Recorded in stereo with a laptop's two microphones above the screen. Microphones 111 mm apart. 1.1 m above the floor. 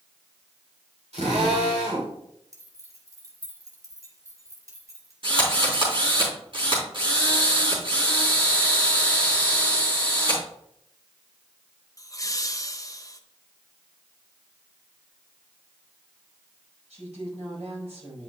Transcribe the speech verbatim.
She did not answer me.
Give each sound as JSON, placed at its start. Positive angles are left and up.
{"t": 1.1, "sound": "a drill", "side_deg": -90, "distance_m": 2.5}
{"t": 2.5, "sound": "keys jangling", "side_deg": -30, "distance_m": 1.2}
{"t": 5.2, "sound": "a drill", "side_deg": -50, "distance_m": 3.5}
{"t": 12.0, "sound": "laughter", "side_deg": 30, "distance_m": 0.7}
{"t": 16.9, "sound": "a woman speaking", "side_deg": -75, "distance_m": 4.5}